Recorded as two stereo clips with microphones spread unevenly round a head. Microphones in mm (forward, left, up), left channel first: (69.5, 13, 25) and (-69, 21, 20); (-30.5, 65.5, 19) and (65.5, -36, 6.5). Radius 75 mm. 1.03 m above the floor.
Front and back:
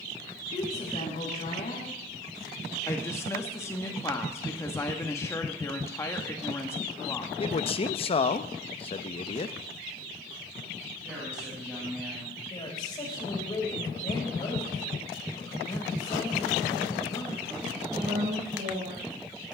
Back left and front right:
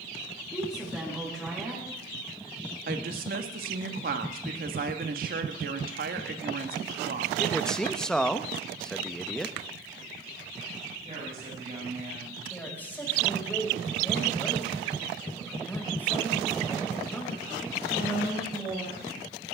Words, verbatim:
Use of them, O Dryad. I dismissed the senior class because I have been assured of their entire ignorance of the law. It would seem so, said the idiot. Harry, said the young man. There are such a way to get right.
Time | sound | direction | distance
0.5 | a woman speaking | 45° left | 5 m
2.9 | a woman speaking | 75° right | 1.4 m
7.4 | a man speaking | 45° left | 0.9 m
11.0 | a woman speaking | 100° right | 7 m
12.5 | a man speaking | 55° left | 5.5 m
17.9 | a woman speaking | 135° right | 6 m